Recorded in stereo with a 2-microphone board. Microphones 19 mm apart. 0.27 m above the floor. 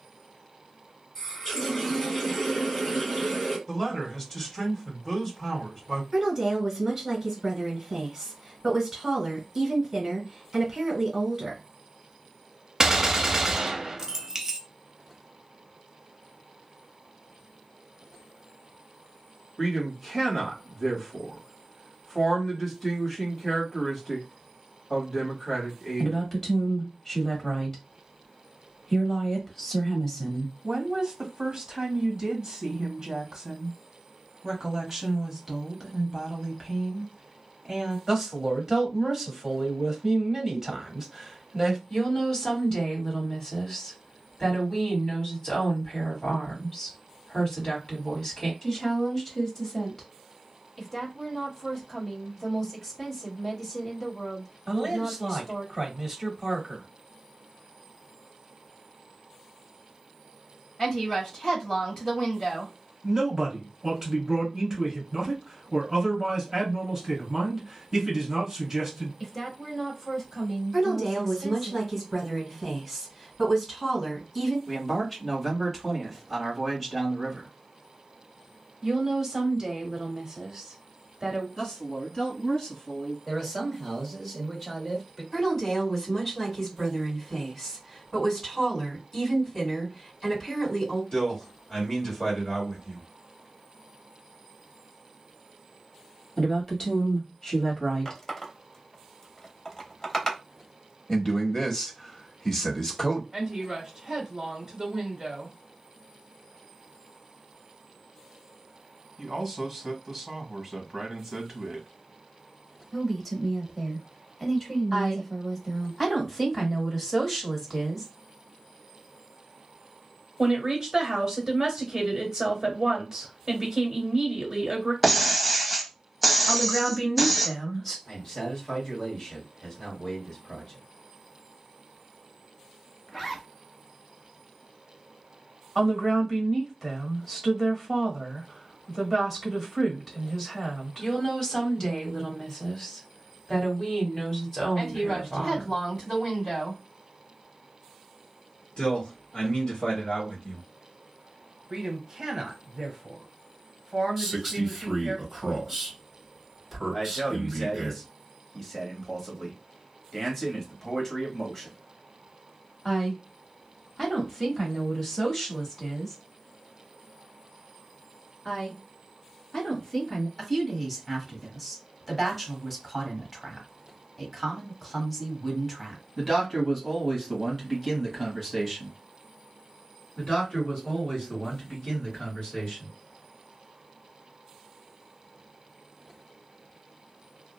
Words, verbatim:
The latter has to strengthen Bo's powers by... Colonel Dale was much like his brother in face, but was taller, even thinner, and apparently older. Freedom cannot, therefore, form the distinguishing characteristic of democratic age. About the tomb, she let write, "Here lieth Sir Hemison." When was the first time you did see him, Jackson? Recollection was dulled and bodily pain, and... Thus the Lord dealt mercifully with me many times, and I... You'll know some day, little missus, that a wean knows its own pair of arms. Her seductive voice came. She challenged his dissent. If that were not forthcoming, the most expensive medicine in the world a would landslide, not restore... cried Mister Parker. And he rushed headlong to the window. Nobody ought to be brought into a hypnotic or otherwise abnormal state of mind if it is not suggested... If that were not forthcoming... Colonel Dale was much like his brother in face, but was taller, even... We embarked November twentieth on our voyage down the river. You'll know some day, little missus, that a... Thus the Lord dealt mercifully. There are some houses in which I lived... But... Colonel Dale was much like his brother in face, but was taller, even thinner, and apparently old... Still, I mean to fight it out with you. And about the tomb, she let write. In doing this, he set his coat... And he rushed headlong to the window. He also set the sawhorse upright and said to it, Toby took me up there, and they treated me I, as if I was their own. I don't think I know what a socialist is. When it reached the house, it domesticated itself at once, and became immediately aggressive. On the ground beneath them... I am satisfied your ladyship has not weighed this project. On the ground beneath them stood their father, with a basket of fruit in his hand. You'll know some day, little missus, that a wean knows its own. And he rushed headlong to the window. Still, I mean to fight it out with you. Freedom cannot, therefore, form the sixty-three across. Perks I tell you, Thaddeus, he said impulsively. Dancing is the poetry of motion. I... I don't think I know what a socialist is. I... I don't think I know... A few days after this, the bachelor was caught in a trap. A common, clumsy wooden trap. The doctor was always the one to begin the conversation. The doctor was always the one to begin the conversation.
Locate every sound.
1.1 s a running tap: 15° left (ahead or behind), 1.8 m
3.7 s a man speaking: 30° left (ahead or behind), 1.8 m
6.1 s a woman speaking: 25° right (ahead or behind), 1.4 m
12.8 s a gunshot: 25° right (ahead or behind), 0.6 m
19.6 s a man speaking: 10° left (ahead or behind), 1.7 m
26.0 s a woman speaking: 20° left (ahead or behind), 1.0 m
30.6 s a woman speaking: 20° right (ahead or behind), 1.5 m
34.4 s a woman speaking: 20° right (ahead or behind), 1.2 m
38.1 s a man speaking: 20° right (ahead or behind), 1.0 m
41.9 s a woman speaking: 30° left (ahead or behind), 2 m
48.6 s a woman speaking: 25° left (ahead or behind), 1.0 m
50.8 s a woman speaking: 15° left (ahead or behind), 1.6 m
54.7 s a man speaking: 5° right (ahead or behind), 1.1 m
60.8 s a woman speaking: 30° left (ahead or behind), 1.1 m
63.0 s a man speaking: 15° right (ahead or behind), 1.5 m
69.2 s a woman speaking: 15° left (ahead or behind), 0.9 m
70.7 s a woman speaking: 10° left (ahead or behind), 1.9 m
74.7 s a man speaking: 5° left (ahead or behind), 1.9 m
78.8 s a woman speaking: 25° right (ahead or behind), 1.0 m
81.6 s a man speaking: 45° left (ahead or behind), 1.9 m
83.3 s a man speaking: 15° left (ahead or behind), 1.3 m
85.3 s a woman speaking: 20° left (ahead or behind), 2 m
91.1 s a man speaking: 30° left (ahead or behind), 1.9 m
96.4 s a woman speaking: 30° left (ahead or behind), 1.1 m
98.0 s a running tap: 20° left (ahead or behind), 0.7 m
101.1 s a man speaking: 30° left (ahead or behind), 1.0 m
103.3 s a woman speaking: 15° right (ahead or behind), 1.1 m
109.2 s a man speaking: 5° right (ahead or behind), 1.4 m
112.9 s a woman speaking: 5° left (ahead or behind), 1.0 m
114.9 s a woman speaking: 10° left (ahead or behind), 1.3 m
120.4 s a woman speaking: 25° right (ahead or behind), 1.0 m
125.0 s breaking glass: 5° left (ahead or behind), 0.7 m
126.5 s a woman speaking: 10° left (ahead or behind), 0.9 m
128.1 s a man speaking: 25° left (ahead or behind), 1.5 m
133.1 s a zipper: 20° left (ahead or behind), 1.8 m
135.8 s a woman speaking: 5° left (ahead or behind), 1.2 m
141.0 s a woman speaking: 35° left (ahead or behind), 1.2 m
144.8 s a woman speaking: 25° left (ahead or behind), 2 m
148.8 s a man speaking: 45° left (ahead or behind), 1.5 m
151.7 s a man speaking: 30° right (ahead or behind), 1.1 m
154.2 s a man speaking: 5° right (ahead or behind), 1.4 m
156.9 s a man speaking: 15° left (ahead or behind), 1.0 m
162.8 s a woman speaking: 25° left (ahead or behind), 1.0 m
168.4 s a woman speaking: 30° left (ahead or behind), 1.2 m
170.4 s a woman speaking: 10° left (ahead or behind), 1.2 m
176.2 s a man speaking: 5° left (ahead or behind), 1.6 m
180.2 s a man speaking: 40° left (ahead or behind), 1.8 m